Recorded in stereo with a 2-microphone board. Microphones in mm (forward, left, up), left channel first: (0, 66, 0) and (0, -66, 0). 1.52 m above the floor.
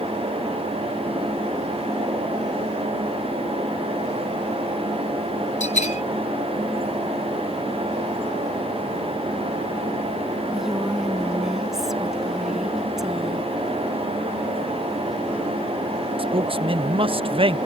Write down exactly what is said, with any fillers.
Spokesman must vanquish.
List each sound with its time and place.
5.6 s a bell: 65° left (ahead or behind)
10.5 s a woman speaking: 5° right (ahead or behind)
16.2 s a man speaking: 45° right (ahead or behind)